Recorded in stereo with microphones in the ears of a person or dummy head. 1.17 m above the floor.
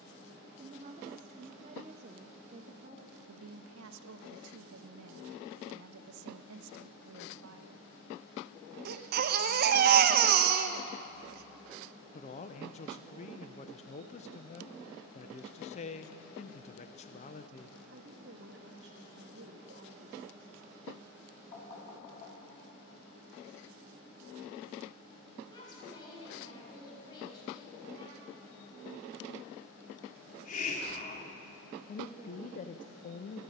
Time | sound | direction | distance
0.6 | a woman speaking | 30° right (ahead or behind) | 0.8 m
3.3 | a woman speaking | 80° right | 1.0 m
8.8 | a baby crying | 50° right (ahead or behind) | 0.6 m
12.1 | a man speaking | 35° left (ahead or behind) | 0.7 m
17.9 | a woman speaking | 55° right (ahead or behind) | 1.0 m
21.5 | knocking | 40° left (ahead or behind) | 4.5 m
25.4 | a woman speaking | 30° left (ahead or behind) | 6 m
30.3 | a hiss | 35° left (ahead or behind) | 1.2 m
31.9 | a woman speaking | 40° left (ahead or behind) | 0.6 m